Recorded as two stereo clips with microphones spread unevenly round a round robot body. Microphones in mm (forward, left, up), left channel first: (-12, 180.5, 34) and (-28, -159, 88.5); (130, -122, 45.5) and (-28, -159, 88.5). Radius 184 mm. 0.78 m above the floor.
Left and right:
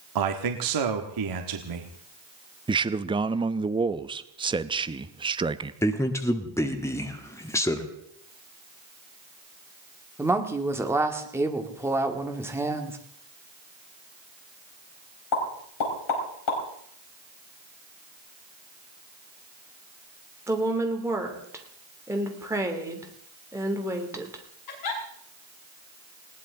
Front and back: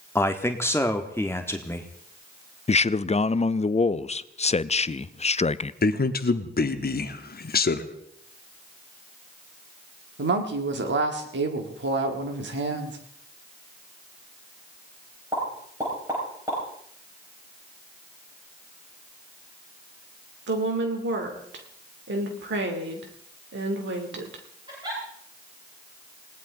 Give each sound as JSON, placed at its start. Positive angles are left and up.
{"t": 0.1, "sound": "a man speaking", "azimuth_deg": -60, "distance_m": 1.5}
{"t": 2.7, "sound": "a man speaking", "azimuth_deg": -10, "distance_m": 0.7}
{"t": 5.8, "sound": "a man speaking", "azimuth_deg": 5, "distance_m": 1.4}
{"t": 10.2, "sound": "a woman speaking", "azimuth_deg": 180, "distance_m": 2.0}
{"t": 15.3, "sound": "a pop", "azimuth_deg": 115, "distance_m": 5.0}
{"t": 20.5, "sound": "a woman speaking", "azimuth_deg": -175, "distance_m": 3.0}
{"t": 24.7, "sound": "a giggle", "azimuth_deg": 120, "distance_m": 5.5}